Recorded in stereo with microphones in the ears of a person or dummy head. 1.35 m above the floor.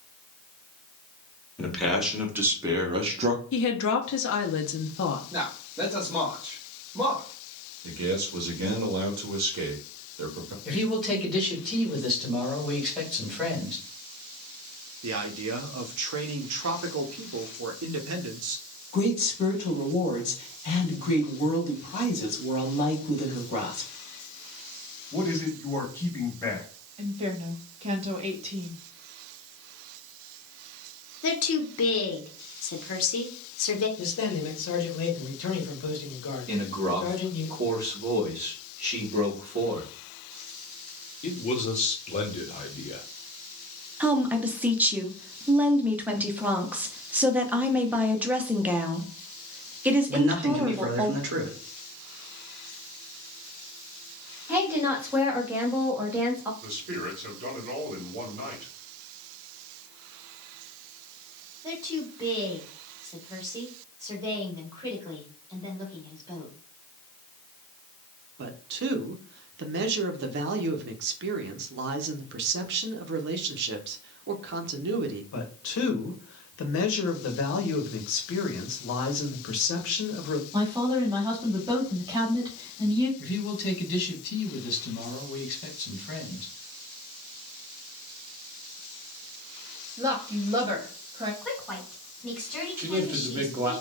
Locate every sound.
1.6 s a man speaking: centre (ahead or behind), 1.0 m; by 3.4 s 40° right (ahead or behind), 0.5 m
3.5 s a woman speaking: 65° left (ahead or behind), 0.6 m
5.3 s a man speaking: 10° right (ahead or behind), 1.2 m
7.8 s a man speaking: 90° right, 0.7 m
10.7 s a man speaking: 5° left (ahead or behind), 1.7 m
15.0 s a man speaking: 80° right, 0.7 m
18.9 s a woman speaking: 45° left (ahead or behind), 1.3 m
25.1 s a man speaking: 15° left (ahead or behind), 1.2 m
27.0 s a woman speaking: 35° right (ahead or behind), 0.6 m
31.2 s a woman speaking: 70° left (ahead or behind), 0.9 m
34.0 s a man speaking: 75° left (ahead or behind), 1.0 m
36.5 s a man speaking: 45° right (ahead or behind), 1.0 m
41.2 s a man speaking: 40° left (ahead or behind), 0.8 m
44.0 s a woman speaking: 10° right (ahead or behind), 0.6 m
50.1 s a man speaking: 60° right (ahead or behind), 0.7 m
54.5 s a woman speaking: 10° right (ahead or behind), 0.9 m
56.6 s a man speaking: 50° right (ahead or behind), 1.6 m
61.6 s a woman speaking: 15° right (ahead or behind), 1.6 m
68.4 s a man speaking: 60° right (ahead or behind), 0.6 m
75.3 s a man speaking: 70° left (ahead or behind), 0.8 m
80.5 s a woman speaking: 20° right (ahead or behind), 1.5 m
83.2 s a man speaking: 55° left (ahead or behind), 1.5 m
90.0 s a woman speaking: 20° right (ahead or behind), 1.1 m
91.4 s a woman speaking: 5° left (ahead or behind), 1.8 m
92.8 s a man speaking: 15° right (ahead or behind), 1.2 m